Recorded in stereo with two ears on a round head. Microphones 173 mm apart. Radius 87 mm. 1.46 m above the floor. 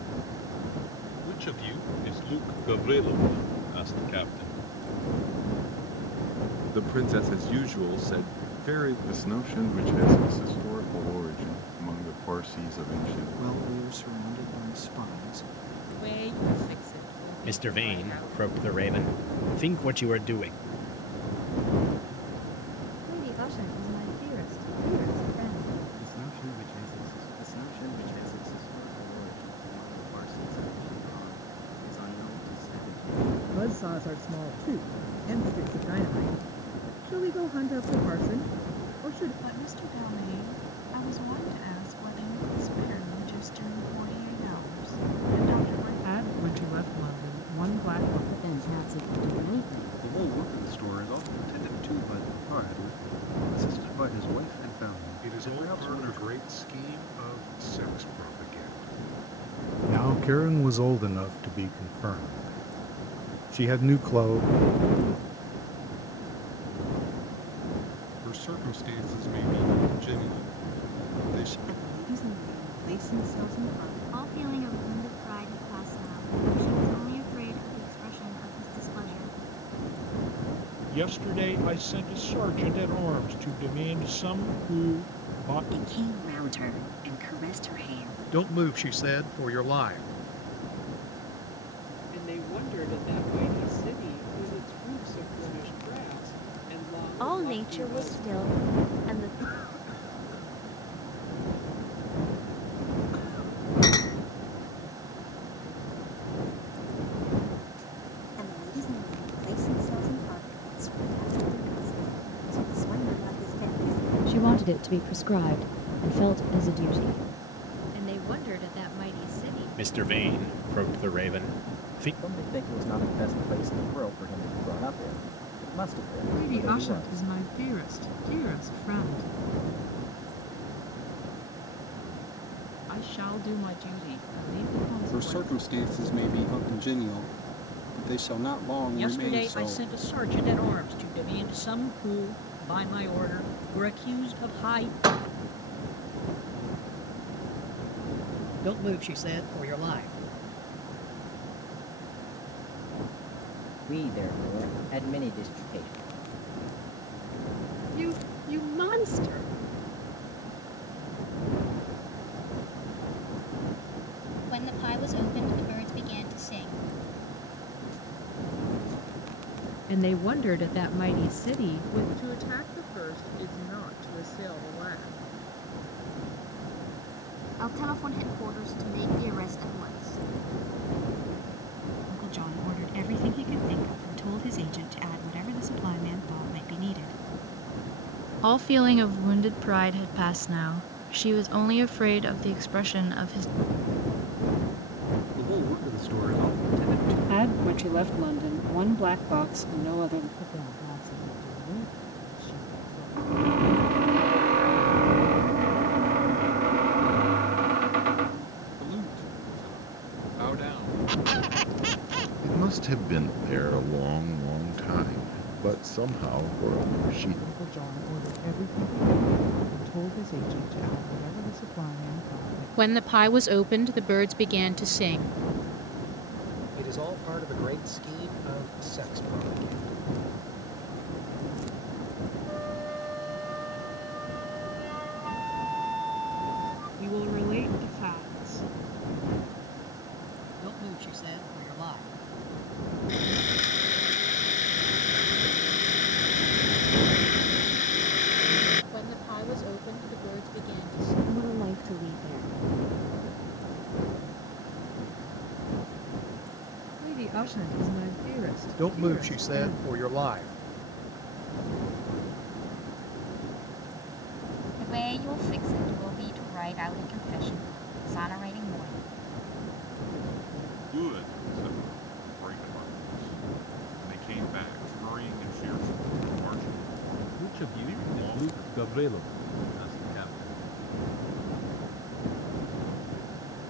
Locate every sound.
1.2 s a man speaking: 75° left (ahead or behind); by 4.6 s 45° left (ahead or behind)
6.7 s a man speaking: 75° right (ahead or behind)
9.1 s a man speaking: 5° left (ahead or behind)
13.4 s a man speaking: 85° right
15.9 s a woman speaking: 70° left (ahead or behind)
17.4 s a man speaking: 40° left (ahead or behind)
23.1 s a woman speaking: 60° right (ahead or behind)
26.0 s a man speaking: 5° left (ahead or behind)
27.4 s a man speaking: 75° left (ahead or behind)
33.5 s a woman speaking: 10° right (ahead or behind)
39.4 s a woman speaking: 70° left (ahead or behind)
46.0 s a woman speaking: 75° right (ahead or behind)
48.3 s a woman speaking: 60° left (ahead or behind)
50.0 s a man speaking: 80° left
55.2 s a man speaking: 85° right
59.9 s a man speaking: 15° right (ahead or behind)
68.2 s a man speaking: 70° right (ahead or behind)
71.7 s a woman speaking: 90° right
74.1 s a woman speaking: 10° right (ahead or behind)
80.9 s a man speaking: 30° right (ahead or behind)
85.7 s a woman speaking: 70° right (ahead or behind)
88.3 s a man speaking: 70° left (ahead or behind)
92.1 s a woman speaking: 45° left (ahead or behind)
97.2 s a woman speaking: centre (ahead or behind)
99.4 s a cough: 60° left (ahead or behind)
103.8 s a clink: 20° left (ahead or behind)
108.4 s a woman speaking: 15° left (ahead or behind)
114.3 s a woman speaking: 40° left (ahead or behind)
117.9 s a woman speaking: 65° right (ahead or behind)
119.8 s a man speaking: 40° right (ahead or behind)
122.2 s a man speaking: 15° left (ahead or behind)
126.3 s a woman speaking: 65° left (ahead or behind)
132.9 s a woman speaking: 75° left (ahead or behind)
135.1 s a man speaking: 20° left (ahead or behind)
138.9 s a man speaking: 60° left (ahead or behind)
145.0 s a door slam: 20° right (ahead or behind)
148.6 s a man speaking: 40° right (ahead or behind)
153.9 s a man speaking: 40° left (ahead or behind)
157.9 s a woman speaking: 45° right (ahead or behind)
164.5 s a woman speaking: 35° left (ahead or behind)
169.9 s a woman speaking: 65° left (ahead or behind)
172.2 s a woman speaking: 20° left (ahead or behind)
177.6 s a woman speaking: 15° right (ahead or behind)
182.1 s a woman speaking: 35° right (ahead or behind)
188.4 s a woman speaking: 70° right (ahead or behind)
195.4 s a man speaking: 70° right (ahead or behind)
197.3 s a woman speaking: 35° right (ahead or behind)
200.4 s a woman speaking: 25° left (ahead or behind)
203.2 s a squeak: 45° right (ahead or behind)
208.8 s a man speaking: 60° right (ahead or behind)
211.1 s a squeak: 70° right (ahead or behind)
212.4 s a man speaking: 50° right (ahead or behind)
217.4 s a woman speaking: 20° left (ahead or behind)
222.8 s a woman speaking: 50° right (ahead or behind)
226.8 s a man speaking: 25° right (ahead or behind)
232.5 s a flute: 5° right (ahead or behind)
237.0 s a woman speaking: 35° right (ahead or behind)
240.6 s a man speaking: 25° right (ahead or behind)
243.1 s sawing: 40° left (ahead or behind)
248.9 s a woman speaking: 25° left (ahead or behind)
251.3 s a woman speaking: 30° right (ahead or behind)
257.0 s a woman speaking: 50° right (ahead or behind)
258.8 s a man speaking: 20° right (ahead or behind)
264.8 s a woman speaking: 5° left (ahead or behind)
270.9 s a man speaking: 85° right
277.4 s a man speaking: 70° left (ahead or behind)